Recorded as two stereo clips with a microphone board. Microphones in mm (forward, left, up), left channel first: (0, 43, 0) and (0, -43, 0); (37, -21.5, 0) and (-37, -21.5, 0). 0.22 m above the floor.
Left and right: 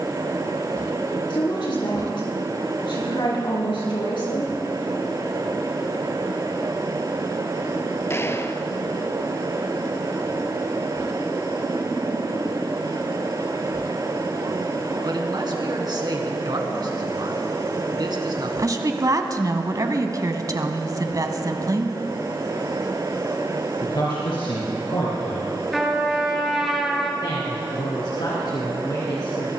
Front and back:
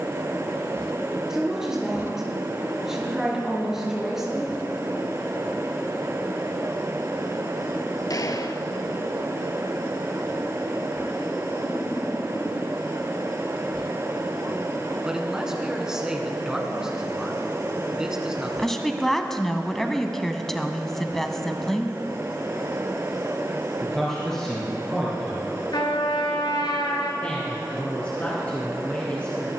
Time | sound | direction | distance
1.3 | a woman speaking | 95° left | 3.5 m
8.1 | a gunshot | 30° left | 0.9 m
15.1 | a man speaking | 100° right | 2.5 m
18.6 | a woman speaking | 85° right | 1.3 m
23.8 | a man speaking | 80° left | 3 m
25.7 | a trumpet | straight ahead | 2 m
27.2 | a man speaking | 70° left | 2.5 m